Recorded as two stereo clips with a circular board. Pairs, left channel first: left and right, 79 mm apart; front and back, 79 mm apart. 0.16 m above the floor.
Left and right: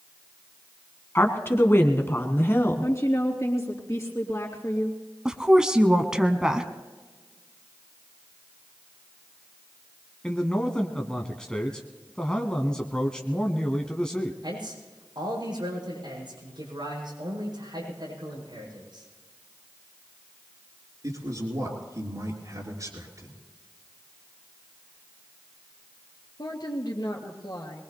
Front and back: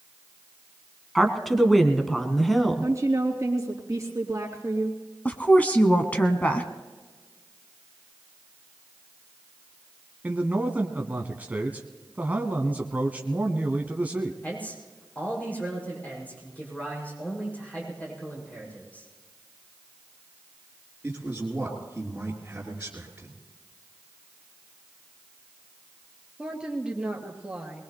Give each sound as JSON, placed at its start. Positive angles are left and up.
{"t": 1.1, "sound": "a woman speaking", "azimuth_deg": 90, "distance_m": 1.5}
{"t": 2.8, "sound": "a woman speaking", "azimuth_deg": 140, "distance_m": 3.0}
{"t": 5.2, "sound": "a woman speaking", "azimuth_deg": -25, "distance_m": 1.0}
{"t": 10.2, "sound": "a man speaking", "azimuth_deg": 155, "distance_m": 1.0}
{"t": 14.4, "sound": "a man speaking", "azimuth_deg": -70, "distance_m": 7.0}
{"t": 21.0, "sound": "a man speaking", "azimuth_deg": -110, "distance_m": 3.0}
{"t": 26.4, "sound": "a woman speaking", "azimuth_deg": 105, "distance_m": 2.5}